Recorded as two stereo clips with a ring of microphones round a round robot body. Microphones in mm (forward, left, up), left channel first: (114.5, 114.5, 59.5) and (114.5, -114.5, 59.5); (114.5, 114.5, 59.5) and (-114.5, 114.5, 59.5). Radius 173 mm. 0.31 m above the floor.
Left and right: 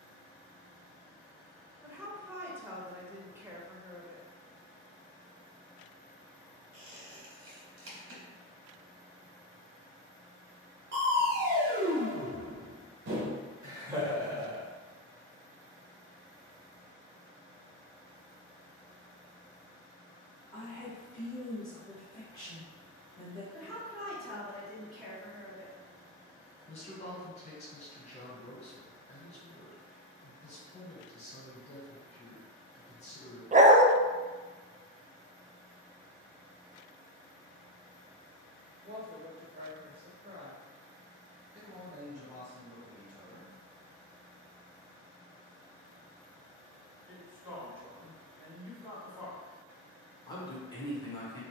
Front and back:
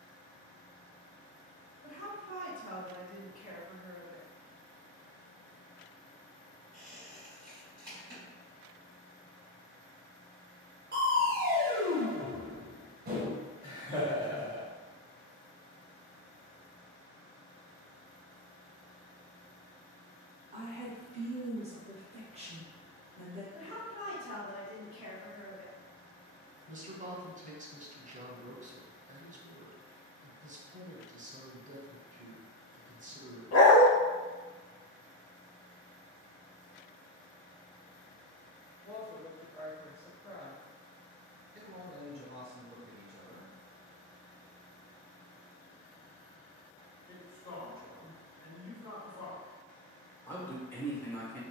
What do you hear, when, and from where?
1.8 s a woman speaking: 15° right, 1.1 m
6.7 s a squeak: 105° right, 1.2 m
10.9 s crushing: 130° right, 0.5 m
13.6 s laughter: 30° right, 1.6 m
20.5 s a woman speaking: 150° left, 1.5 m
23.5 s a woman speaking: straight ahead, 1.5 m
26.7 s a man speaking: 135° left, 1.1 m
33.5 s a dog barking: 25° right, 0.5 m
38.8 s a woman speaking: 65° right, 1.0 m
41.5 s a man speaking: straight behind, 1.7 m
47.1 s a man speaking: 15° right, 1.9 m
50.3 s a man speaking: 65° left, 1.1 m